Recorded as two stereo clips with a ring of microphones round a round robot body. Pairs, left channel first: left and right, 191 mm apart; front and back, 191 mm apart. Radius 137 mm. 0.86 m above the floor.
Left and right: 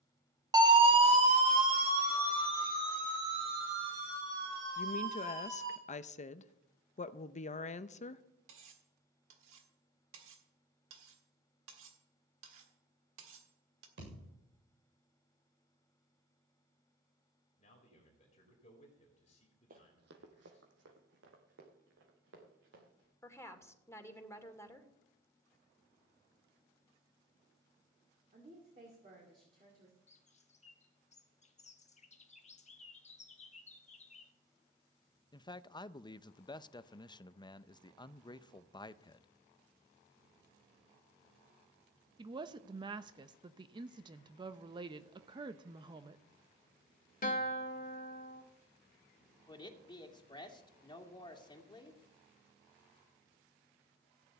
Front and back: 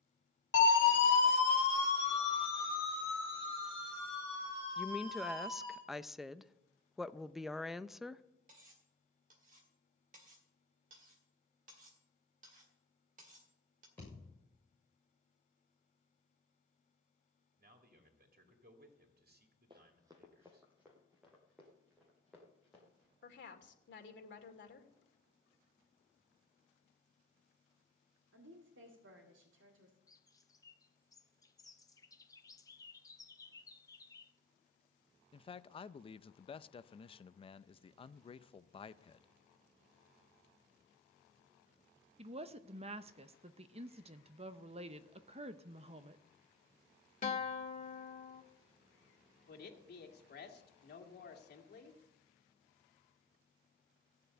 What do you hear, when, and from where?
0.5 s a siren: 25° right, 2.5 m; by 5.8 s 105° right, 5.5 m
4.8 s a woman speaking: 90° left, 0.6 m
8.5 s cutlery clinking: 120° right, 1.5 m
14.0 s a thud: 85° right, 7.5 m
17.6 s a man speaking: 150° left, 2.5 m
19.7 s running footsteps: 120° right, 1.1 m; by 23.1 s 90° right, 5 m
23.2 s a woman speaking: 15° left, 2.5 m
28.3 s a woman speaking: 155° right, 2 m
30.1 s a bird: 65° left, 1.3 m
35.3 s a man speaking: 40° left, 0.6 m
42.2 s a woman speaking: 145° right, 0.5 m
47.2 s a guitar: 50° left, 1.7 m
49.5 s a man speaking: 25° left, 2.5 m